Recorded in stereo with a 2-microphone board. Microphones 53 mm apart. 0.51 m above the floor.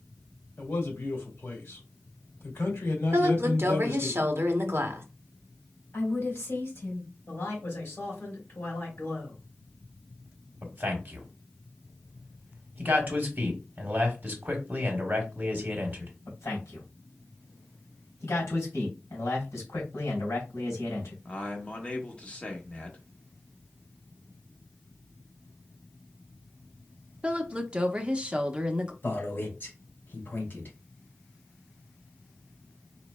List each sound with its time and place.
0.6 s a man speaking: 55° left (ahead or behind), 2 m
3.1 s a woman speaking: 50° right (ahead or behind), 1.0 m
5.9 s a woman speaking: 55° left (ahead or behind), 3 m
7.3 s a man speaking: 55° left (ahead or behind), 3 m
10.6 s a man speaking: 30° right (ahead or behind), 1.4 m
16.3 s a man speaking: 65° left (ahead or behind), 3 m
21.2 s a man speaking: 25° left (ahead or behind), 1.2 m
27.2 s a woman speaking: 20° right (ahead or behind), 0.7 m
29.0 s a man speaking: 40° left (ahead or behind), 2.5 m